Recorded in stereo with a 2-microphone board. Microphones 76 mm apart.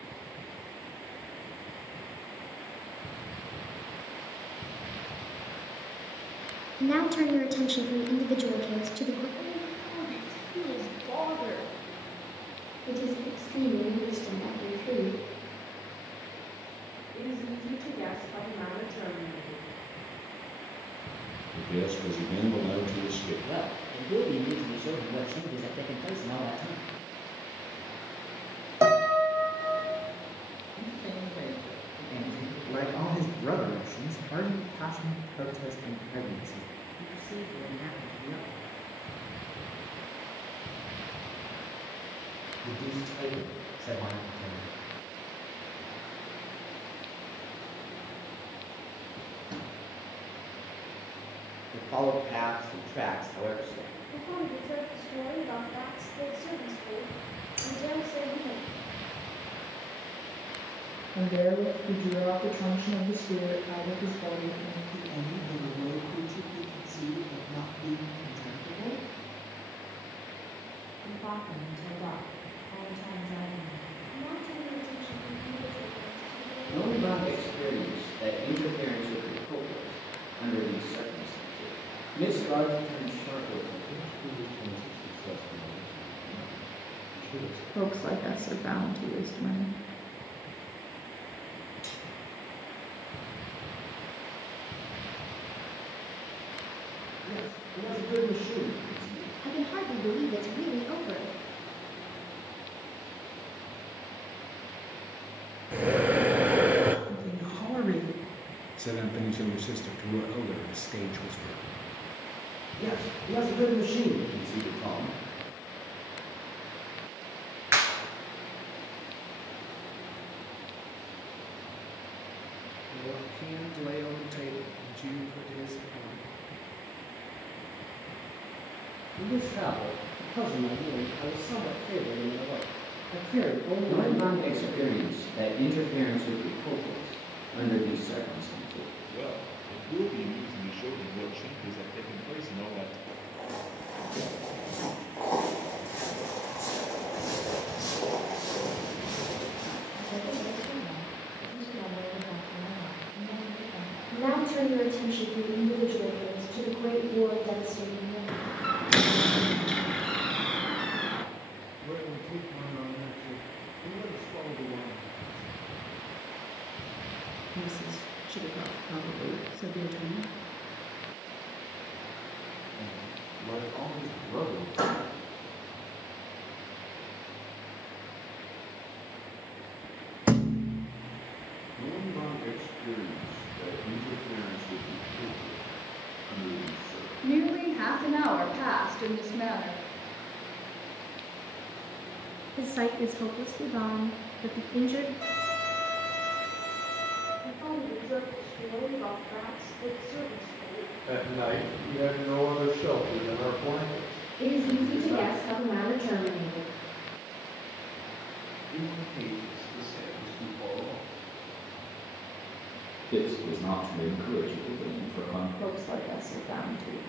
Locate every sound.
6.8 s a woman speaking: centre (ahead or behind), 1.1 m
9.4 s a woman speaking: 10° left (ahead or behind), 1.2 m
12.9 s a woman speaking: 45° left (ahead or behind), 3 m
17.1 s a woman speaking: 55° left (ahead or behind), 4.5 m
21.6 s a man speaking: 10° left (ahead or behind), 2.5 m
23.4 s a man speaking: 30° right (ahead or behind), 2 m
28.8 s a piano: 40° right (ahead or behind), 1.7 m
30.8 s a man speaking: 25° left (ahead or behind), 1.7 m
32.1 s a man speaking: 35° left (ahead or behind), 1.5 m
37.0 s a man speaking: 30° right (ahead or behind), 1.7 m
42.6 s a man speaking: 5° left (ahead or behind), 5.5 m
49.2 s a drawer: 70° right (ahead or behind), 2 m
51.7 s a man speaking: 10° left (ahead or behind), 2.0 m
54.1 s a woman speaking: 50° left (ahead or behind), 2.5 m
57.6 s cutlery clinking: 30° right (ahead or behind), 1.3 m
61.1 s a woman speaking: 25° left (ahead or behind), 1.4 m
64.9 s a woman speaking: 50° left (ahead or behind), 3 m
71.0 s a woman speaking: 45° left (ahead or behind), 3 m
74.1 s a woman speaking: 25° right (ahead or behind), 4 m
76.7 s a man speaking: 20° left (ahead or behind), 3 m
83.7 s a man speaking: 25° right (ahead or behind), 2.5 m
87.8 s a woman speaking: 15° left (ahead or behind), 1.1 m
91.8 s a snare drum: 40° left (ahead or behind), 3.5 m
97.2 s a man speaking: 25° left (ahead or behind), 3.5 m
99.4 s a woman speaking: 5° left (ahead or behind), 1.1 m
105.7 s breathing: 20° right (ahead or behind), 0.5 m
107.1 s a man speaking: 15° left (ahead or behind), 1.3 m
112.8 s a man speaking: 5° left (ahead or behind), 5.5 m
117.7 s a clap: 35° right (ahead or behind), 1.6 m
122.9 s a man speaking: 10° left (ahead or behind), 1.4 m
129.2 s a man speaking: 25° right (ahead or behind), 1.5 m
133.9 s a man speaking: 40° left (ahead or behind), 3.5 m
139.1 s a man speaking: centre (ahead or behind), 1.6 m
143.1 s footsteps: 10° left (ahead or behind), 4.5 m; by 150.7 s 85° left, 3.5 m
149.9 s a woman speaking: 20° left (ahead or behind), 4.5 m
154.1 s a woman speaking: 25° left (ahead or behind), 5.5 m
158.3 s a door slam: 10° left (ahead or behind), 0.8 m
161.8 s a man speaking: 25° right (ahead or behind), 1.3 m
167.6 s a woman speaking: 10° right (ahead or behind), 1.1 m
172.8 s a man speaking: 10° left (ahead or behind), 2 m
174.8 s a door slam: 55° left (ahead or behind), 3.5 m
180.3 s a thud: 20° right (ahead or behind), 0.9 m
181.8 s a man speaking: 40° left (ahead or behind), 4 m
187.2 s a woman speaking: 5° left (ahead or behind), 1.8 m
192.6 s a woman speaking: 25° right (ahead or behind), 1.2 m
195.2 s a violin: 30° left (ahead or behind), 4 m
197.4 s a woman speaking: 15° left (ahead or behind), 5 m
201.1 s a man speaking: 40° right (ahead or behind), 2.5 m
204.4 s a woman speaking: 25° left (ahead or behind), 3 m
208.7 s a man speaking: 15° right (ahead or behind), 2.5 m
213.1 s a man speaking: 25° left (ahead or behind), 3.5 m
215.6 s a woman speaking: 55° left (ahead or behind), 2.5 m